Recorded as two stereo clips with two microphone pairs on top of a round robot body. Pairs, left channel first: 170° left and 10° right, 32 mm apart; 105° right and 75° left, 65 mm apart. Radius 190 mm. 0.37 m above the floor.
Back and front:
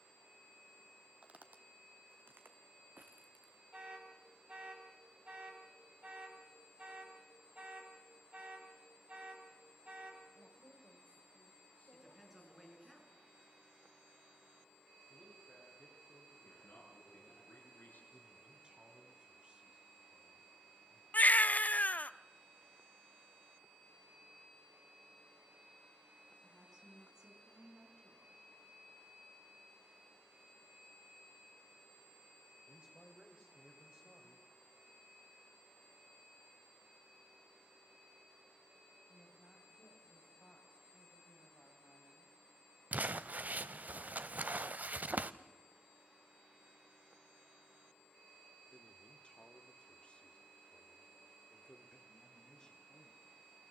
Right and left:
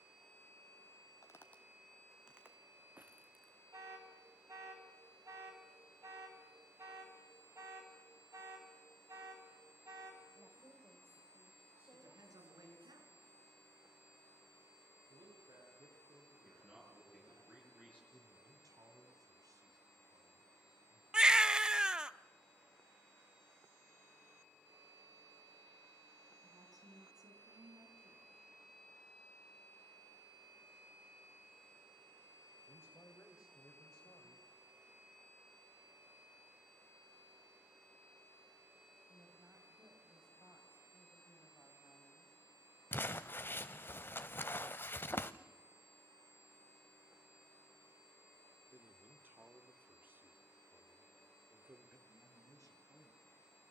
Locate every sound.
1.2 s footsteps: 65° right, 0.9 m; by 3.6 s 20° left, 2.5 m
3.7 s an alarm: 40° left, 5 m
10.3 s a woman speaking: 130° left, 3.5 m
11.9 s a woman speaking: 75° left, 5.5 m
15.1 s a man speaking: 90° left, 8 m
16.4 s a man speaking: 145° left, 6.5 m
18.1 s a man speaking: 50° left, 5.5 m
21.1 s a baby crying: 145° left, 0.9 m
26.4 s a woman speaking: 60° left, 6 m
32.7 s a man speaking: 50° right, 3 m
39.1 s a woman speaking: 125° left, 4 m
42.9 s crumpling: 45° right, 0.5 m
48.7 s a man speaking: 120° left, 2.0 m
52.1 s a man speaking: 100° left, 5 m